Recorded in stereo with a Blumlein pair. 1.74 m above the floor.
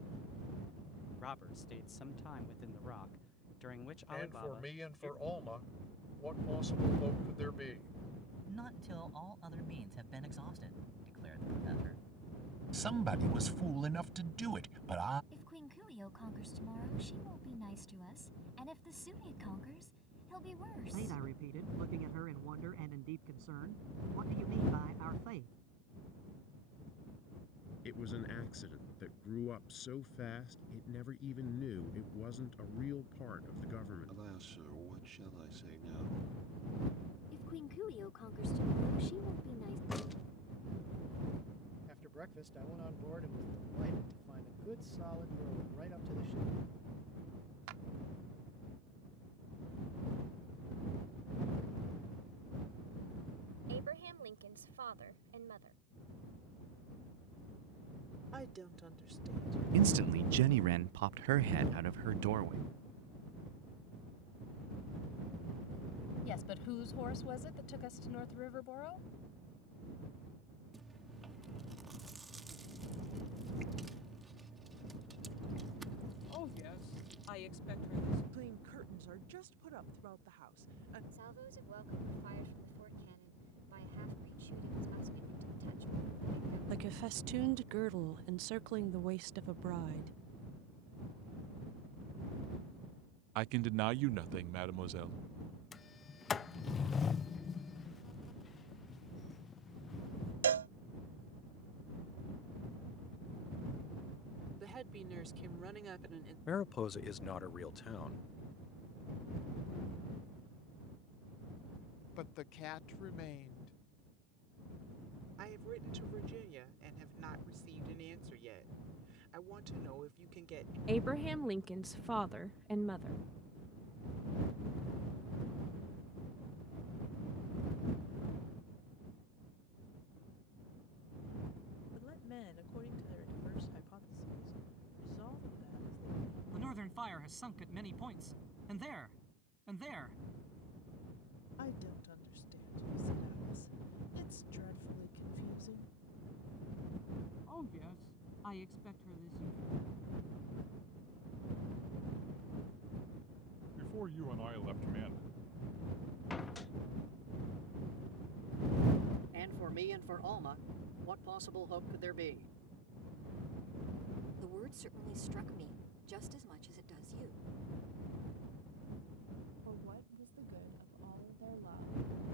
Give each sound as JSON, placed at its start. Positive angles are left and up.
{"t": 1.2, "sound": "a man speaking", "azimuth_deg": 20}
{"t": 4.1, "sound": "a man speaking", "azimuth_deg": 10}
{"t": 8.5, "sound": "a man speaking", "azimuth_deg": -10}
{"t": 12.7, "sound": "a man speaking", "azimuth_deg": -15}
{"t": 15.3, "sound": "a woman speaking", "azimuth_deg": 0}
{"t": 20.9, "sound": "a man speaking", "azimuth_deg": -45}
{"t": 27.9, "sound": "a man speaking", "azimuth_deg": 30}
{"t": 34.1, "sound": "a man speaking", "azimuth_deg": -25}
{"t": 37.3, "sound": "a woman speaking", "azimuth_deg": 30}
{"t": 39.9, "sound": "a crack", "azimuth_deg": 10}
{"t": 41.9, "sound": "a man speaking", "azimuth_deg": -5}
{"t": 47.7, "sound": "a clap", "azimuth_deg": -45}
{"t": 53.7, "sound": "a woman speaking", "azimuth_deg": -70}
{"t": 58.3, "sound": "a woman speaking", "azimuth_deg": -15}
{"t": 59.7, "sound": "a man speaking", "azimuth_deg": -50}
{"t": 66.2, "sound": "a woman speaking", "azimuth_deg": 40}
{"t": 70.7, "sound": "chewing", "azimuth_deg": -10}
{"t": 76.3, "sound": "a woman speaking", "azimuth_deg": 40}
{"t": 78.3, "sound": "a woman speaking", "azimuth_deg": -50}
{"t": 81.1, "sound": "a woman speaking", "azimuth_deg": -60}
{"t": 86.7, "sound": "a woman speaking", "azimuth_deg": -45}
{"t": 93.3, "sound": "a man speaking", "azimuth_deg": -45}
{"t": 95.7, "sound": "a sliding door", "azimuth_deg": 20}
{"t": 100.4, "sound": "a cowbell", "azimuth_deg": -70}
{"t": 104.6, "sound": "a woman speaking", "azimuth_deg": -20}
{"t": 106.5, "sound": "a man speaking", "azimuth_deg": 25}
{"t": 112.2, "sound": "a woman speaking", "azimuth_deg": 40}
{"t": 115.4, "sound": "a woman speaking", "azimuth_deg": -40}
{"t": 120.9, "sound": "a woman speaking", "azimuth_deg": 0}
{"t": 131.9, "sound": "a woman speaking", "azimuth_deg": 35}
{"t": 136.5, "sound": "a man speaking", "azimuth_deg": -10}
{"t": 141.6, "sound": "a woman speaking", "azimuth_deg": 60}
{"t": 147.5, "sound": "a woman speaking", "azimuth_deg": 10}
{"t": 153.8, "sound": "a man speaking", "azimuth_deg": -20}
{"t": 156.3, "sound": "a door slam", "azimuth_deg": 15}
{"t": 159.3, "sound": "a man speaking", "azimuth_deg": -60}
{"t": 164.4, "sound": "a woman speaking", "azimuth_deg": -40}
{"t": 169.7, "sound": "a woman speaking", "azimuth_deg": -70}